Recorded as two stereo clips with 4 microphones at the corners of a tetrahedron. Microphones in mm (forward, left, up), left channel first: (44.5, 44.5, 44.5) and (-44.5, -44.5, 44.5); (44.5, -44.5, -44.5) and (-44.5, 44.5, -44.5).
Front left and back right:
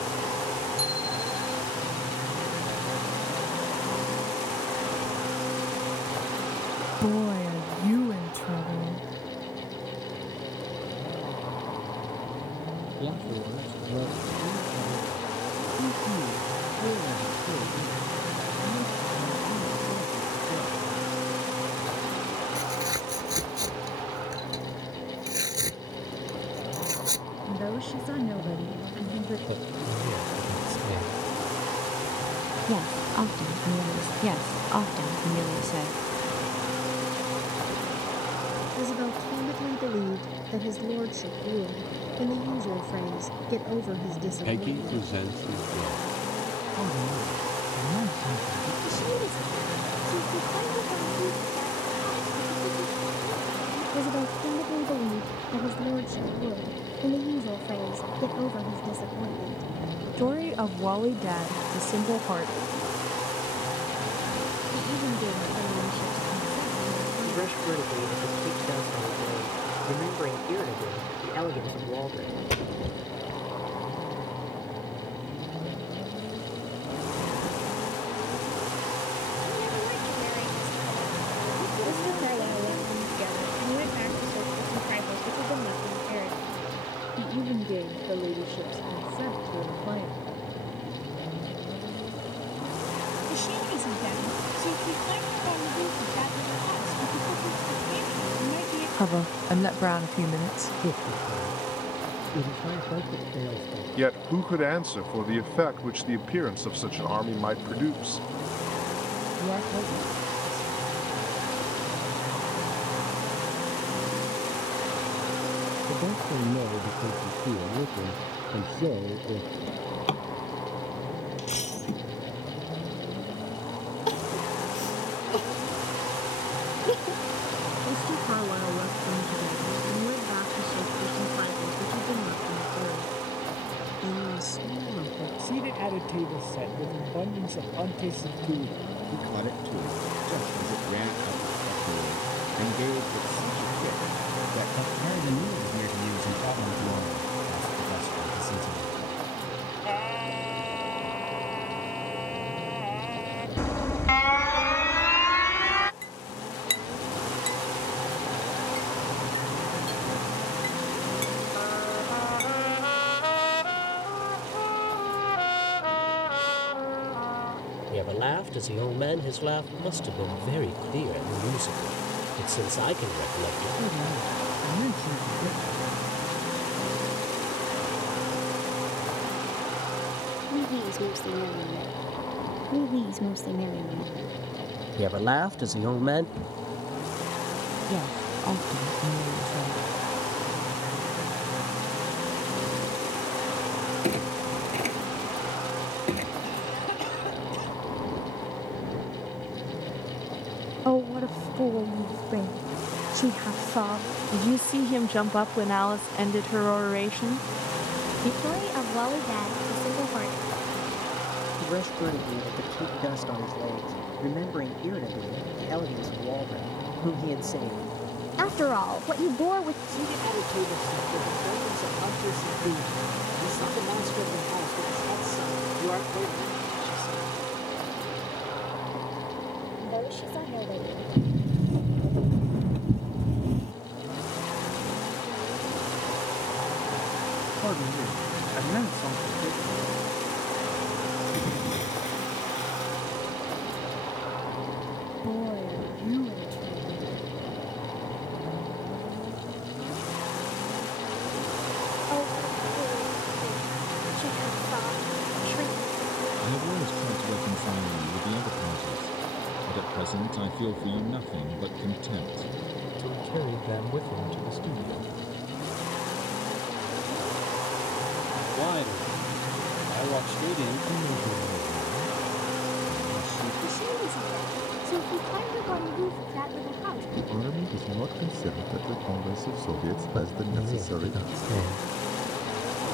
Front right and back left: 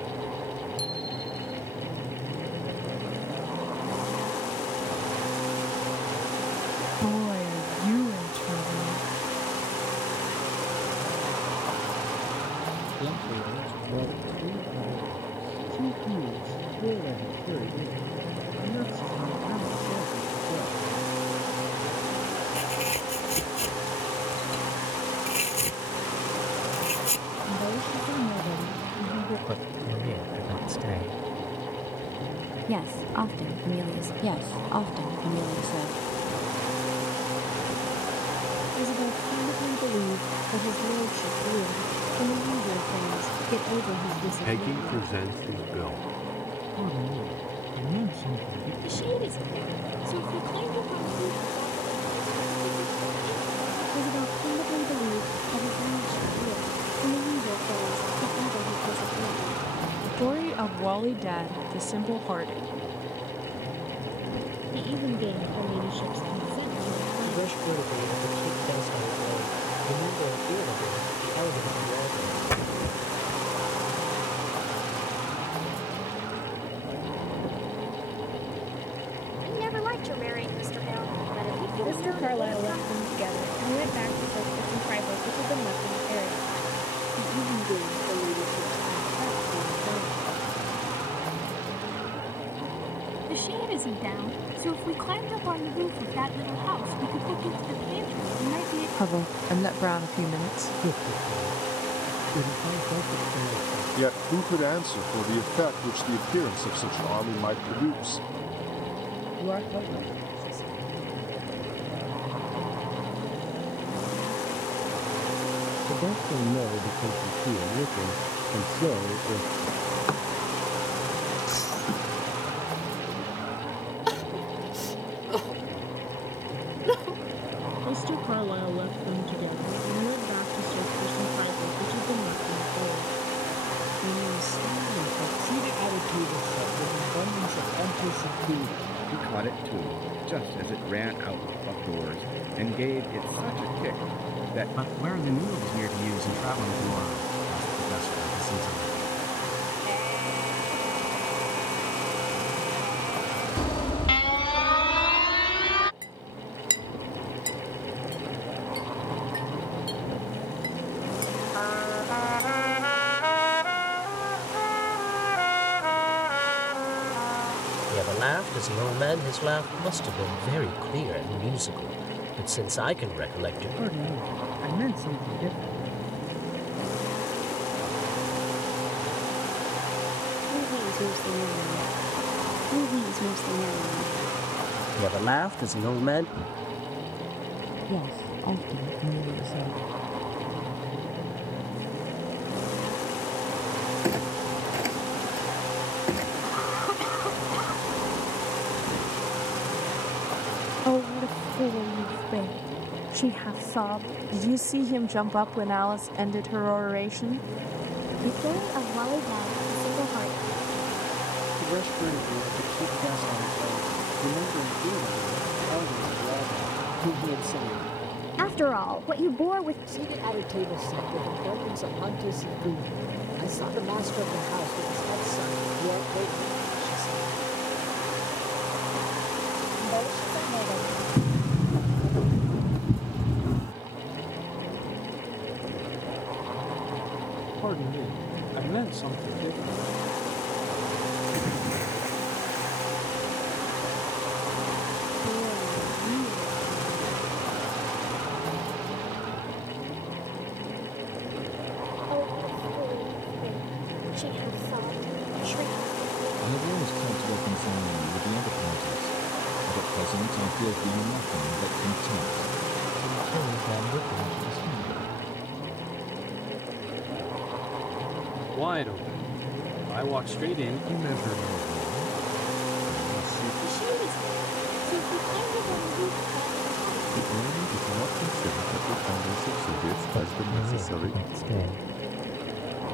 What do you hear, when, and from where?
0.8 s a bicycle bell: 170° right
7.0 s a woman speaking: 20° left
13.0 s a man speaking: 175° left
15.7 s a man speaking: 15° left
22.6 s tearing paper: 75° right
27.4 s a woman speaking: 45° right
29.5 s a man speaking: 140° right
32.7 s a woman speaking: 160° right
34.2 s a woman speaking: 40° right
38.8 s a woman speaking: 70° right
44.4 s a man speaking: 25° left
46.8 s a man speaking: 165° left
48.8 s a woman speaking: 15° right
53.9 s a woman speaking: 20° right
60.2 s a woman speaking: 135° right
64.7 s a woman speaking: 175° left
67.2 s a man speaking: 30° right
72.5 s a splash: 25° left
79.4 s a woman speaking: 45° left
81.8 s a woman speaking: 120° right
87.2 s a woman speaking: 170° right
93.3 s a woman speaking: 60° left
99.0 s a woman speaking: 5° right
100.8 s a man speaking: 120° left
104.0 s a man speaking: 60° right
109.4 s a man speaking: 90° right
115.9 s a man speaking: 135° right
119.7 s a drawer: 20° left
121.4 s a dropped coin: 20° left
124.1 s crying: 45° left
127.8 s a woman speaking: 175° left
134.0 s a woman speaking: 110° left
135.4 s a man speaking: 155° left
139.1 s a man speaking: 145° right
144.8 s a man speaking: 40° left
149.8 s singing: 125° left
153.6 s an alarm: 20° right
156.0 s a clink: 170° right
161.6 s a trumpet: 25° left
167.9 s a man speaking: 45° left
173.8 s a man speaking: 155° right
180.5 s a woman speaking: 35° left
182.7 s a woman speaking: 40° left
185.0 s a man speaking: 95° right
186.4 s a thud: 40° right
187.9 s a woman speaking: 45° right
194.0 s a clunk: 160° right
196.4 s a cough: 35° left
200.8 s a woman speaking: 90° right
204.3 s a woman speaking: 110° left
208.4 s a woman speaking: 120° left
211.6 s a man speaking: 95° left
218.4 s a woman speaking: 5° left
219.9 s a man speaking: 170° right
225.8 s a man speaking: 125° left
229.8 s a woman speaking: 10° left
231.2 s a sliding door: 110° right
237.6 s a man speaking: 25° right
241.3 s a splash: 65° left
245.2 s a woman speaking: straight ahead
252.1 s a woman speaking: 120° left
256.4 s a man speaking: 90° right
263.0 s a man speaking: straight ahead
268.5 s a man speaking: 40° left
270.9 s a man speaking: 25° left
273.6 s a woman speaking: 160° left
277.1 s a man speaking: 135° right
280.1 s a man speaking: 70° right